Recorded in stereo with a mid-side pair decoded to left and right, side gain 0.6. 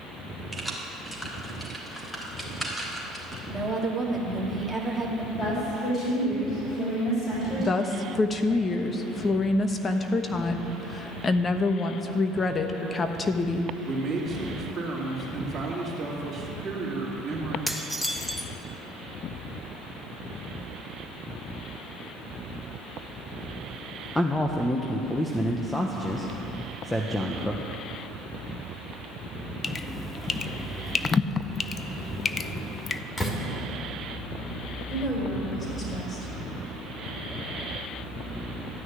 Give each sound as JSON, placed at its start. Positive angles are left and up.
{"t": 0.5, "sound": "keys jangling", "azimuth_deg": 0, "distance_m": 2.5}
{"t": 3.5, "sound": "a woman speaking", "azimuth_deg": -5, "distance_m": 2.5}
{"t": 5.3, "sound": "a woman speaking", "azimuth_deg": 40, "distance_m": 5.5}
{"t": 7.6, "sound": "a woman speaking", "azimuth_deg": 30, "distance_m": 1.1}
{"t": 13.8, "sound": "a man speaking", "azimuth_deg": -25, "distance_m": 3.0}
{"t": 17.7, "sound": "dishes clattering", "azimuth_deg": 5, "distance_m": 1.1}
{"t": 24.1, "sound": "a man speaking", "azimuth_deg": 10, "distance_m": 1.1}
{"t": 29.6, "sound": "dripping", "azimuth_deg": 25, "distance_m": 0.6}
{"t": 33.2, "sound": "a door slam", "azimuth_deg": 25, "distance_m": 2.5}
{"t": 34.9, "sound": "a woman speaking", "azimuth_deg": 30, "distance_m": 5.0}